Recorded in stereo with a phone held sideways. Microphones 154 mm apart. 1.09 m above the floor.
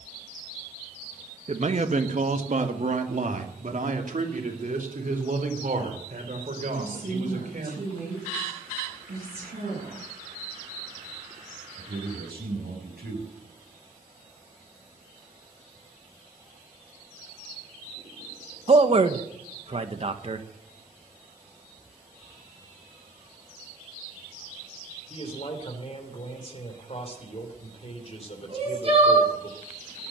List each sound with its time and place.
1.5 s a man speaking: 45° right (ahead or behind), 1.1 m; by 7.7 s 60° right (ahead or behind), 5 m
6.7 s a woman speaking: 80° right, 9 m
11.8 s a man speaking: 80° right, 7 m
18.7 s a man speaking: 40° right (ahead or behind), 1.2 m
25.1 s a man speaking: 40° left (ahead or behind), 3 m
28.5 s crying: 40° right (ahead or behind), 5 m